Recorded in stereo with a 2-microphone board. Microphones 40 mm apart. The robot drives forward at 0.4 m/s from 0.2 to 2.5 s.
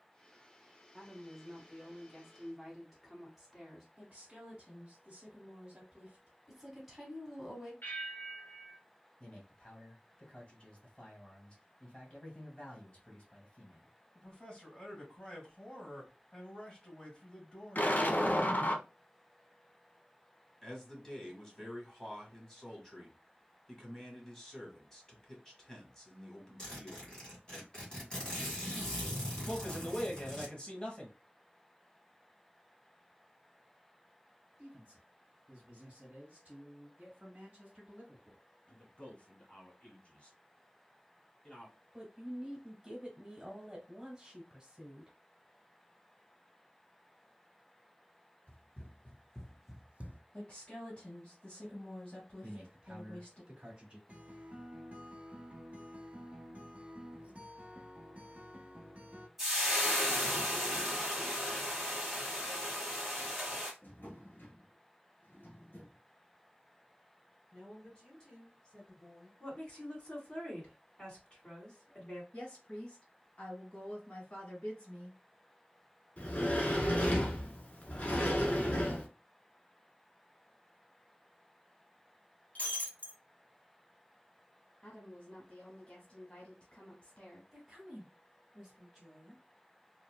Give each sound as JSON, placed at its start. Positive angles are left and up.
{"t": 0.9, "sound": "a woman speaking", "side_deg": -5, "distance_m": 1.0}
{"t": 4.0, "sound": "a woman speaking", "side_deg": -25, "distance_m": 1.6}
{"t": 6.5, "sound": "a woman speaking", "side_deg": -5, "distance_m": 1.1}
{"t": 7.8, "sound": "a bell", "side_deg": 55, "distance_m": 1.3}
{"t": 9.2, "sound": "a man speaking", "side_deg": 25, "distance_m": 1.3}
{"t": 14.2, "sound": "a man speaking", "side_deg": 20, "distance_m": 1.5}
{"t": 17.8, "sound": "an explosion", "side_deg": 50, "distance_m": 0.5}
{"t": 20.6, "sound": "a man speaking", "side_deg": 10, "distance_m": 1.2}
{"t": 26.6, "sound": "a zipper", "side_deg": 20, "distance_m": 1.8}
{"t": 29.5, "sound": "a man speaking", "side_deg": 20, "distance_m": 1.0}
{"t": 34.6, "sound": "a man speaking", "side_deg": -30, "distance_m": 1.8}
{"t": 38.7, "sound": "a man speaking", "side_deg": 30, "distance_m": 1.2}
{"t": 41.9, "sound": "a woman speaking", "side_deg": -20, "distance_m": 1.2}
{"t": 48.5, "sound": "running footsteps", "side_deg": 35, "distance_m": 1.4}
{"t": 50.3, "sound": "a woman speaking", "side_deg": 30, "distance_m": 1.1}
{"t": 52.4, "sound": "a man speaking", "side_deg": -25, "distance_m": 1.0}
{"t": 54.1, "sound": "a guitar", "side_deg": -35, "distance_m": 0.6}
{"t": 59.4, "sound": "frying", "side_deg": -5, "distance_m": 1.6}
{"t": 63.8, "sound": "a drawer", "side_deg": 55, "distance_m": 1.2}
{"t": 67.5, "sound": "a woman speaking", "side_deg": 20, "distance_m": 2.5}
{"t": 69.4, "sound": "a woman speaking", "side_deg": 25, "distance_m": 2.0}
{"t": 72.3, "sound": "a woman speaking", "side_deg": 30, "distance_m": 1.8}
{"t": 76.2, "sound": "a sliding door", "side_deg": 40, "distance_m": 0.9}
{"t": 82.5, "sound": "breaking glass", "side_deg": 40, "distance_m": 0.8}
{"t": 84.8, "sound": "a woman speaking", "side_deg": 30, "distance_m": 1.0}
{"t": 87.5, "sound": "a woman speaking", "side_deg": 0, "distance_m": 1.3}